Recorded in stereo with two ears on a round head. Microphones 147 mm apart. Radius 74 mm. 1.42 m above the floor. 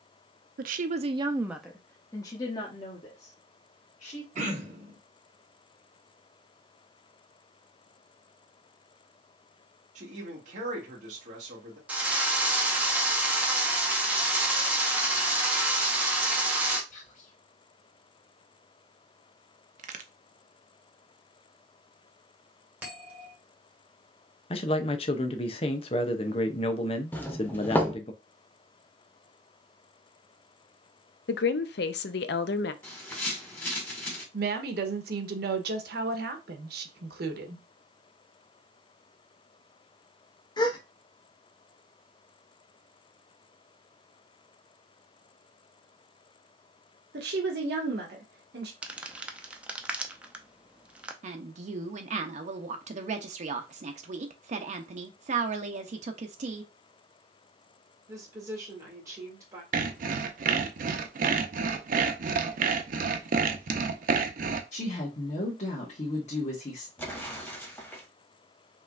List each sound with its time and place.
0.6 s a woman speaking: 60° right (ahead or behind), 0.7 m; by 4.2 s 45° left (ahead or behind), 1.9 m
4.3 s throat clearing: 45° right (ahead or behind), 1.3 m
9.9 s a man speaking: 45° right (ahead or behind), 2.5 m
11.9 s a drill: 10° right (ahead or behind), 1.0 m
16.9 s whispering: 50° left (ahead or behind), 1.8 m
19.8 s a crack: 45° right (ahead or behind), 0.6 m
22.8 s a bell: 10° right (ahead or behind), 2.5 m
24.5 s a man speaking: 35° left (ahead or behind), 0.6 m
27.1 s a doorbell: 10° left (ahead or behind), 0.8 m
31.3 s a woman speaking: 75° left (ahead or behind), 0.6 m
32.8 s a bird: 15° left (ahead or behind), 1.7 m
34.3 s a woman speaking: 65° right (ahead or behind), 1.0 m
40.6 s a gasp: 25° left (ahead or behind), 0.8 m
47.1 s a woman speaking: 65° right (ahead or behind), 1.6 m
48.8 s crumpling: 10° right (ahead or behind), 0.6 m
51.2 s a woman speaking: 45° right (ahead or behind), 0.6 m
58.1 s a woman speaking: 20° right (ahead or behind), 2 m
59.7 s sawing: 55° right (ahead or behind), 0.7 m
64.7 s a woman speaking: 45° left (ahead or behind), 1.4 m
67.0 s an explosion: 10° left (ahead or behind), 1.8 m